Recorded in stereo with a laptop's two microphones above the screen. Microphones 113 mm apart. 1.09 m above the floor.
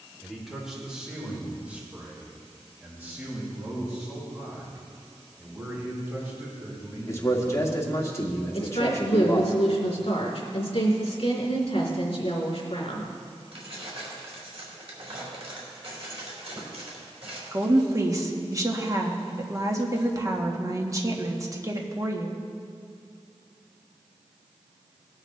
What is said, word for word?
And he touched the ceiling with the spray, and the ceiling rose so high, and where he had touched it, there had leaked. It's worth just as much to you as it the stripes blue with solution of starch and stains the skin and intestines yellowish-brown. Golden Fleece you shall have if it lies within the power of my enchantments to get it for you.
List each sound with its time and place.
0.2 s a man speaking: centre (ahead or behind), 3 m; by 8.1 s 25° right (ahead or behind), 11 m
7.1 s a man speaking: 25° left (ahead or behind), 2 m
8.5 s a woman speaking: 55° left (ahead or behind), 3 m
13.5 s keys jangling: 60° right (ahead or behind), 3 m
17.5 s a woman speaking: 30° right (ahead or behind), 1.7 m